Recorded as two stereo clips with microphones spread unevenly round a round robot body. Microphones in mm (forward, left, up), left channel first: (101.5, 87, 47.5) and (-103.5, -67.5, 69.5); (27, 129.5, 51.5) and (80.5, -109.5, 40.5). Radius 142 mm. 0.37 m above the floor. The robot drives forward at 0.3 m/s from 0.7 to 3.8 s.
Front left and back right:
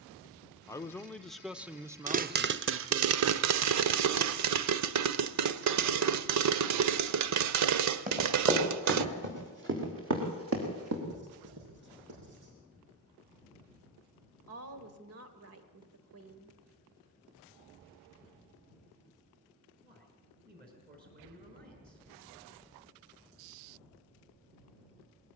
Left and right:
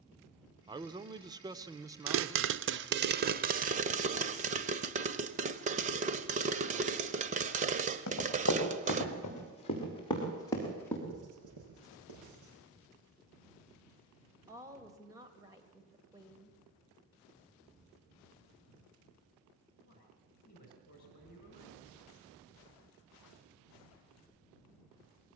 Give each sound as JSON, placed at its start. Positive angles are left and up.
{"t": 0.7, "sound": "a man speaking", "azimuth_deg": -25, "distance_m": 0.9}
{"t": 2.1, "sound": "a pop", "azimuth_deg": -80, "distance_m": 0.5}
{"t": 8.1, "sound": "running footsteps", "azimuth_deg": 160, "distance_m": 6.5}
{"t": 11.1, "sound": "writing", "azimuth_deg": -95, "distance_m": 6.5}
{"t": 14.5, "sound": "a woman speaking", "azimuth_deg": -150, "distance_m": 2.0}
{"t": 19.8, "sound": "a man speaking", "azimuth_deg": 160, "distance_m": 6.0}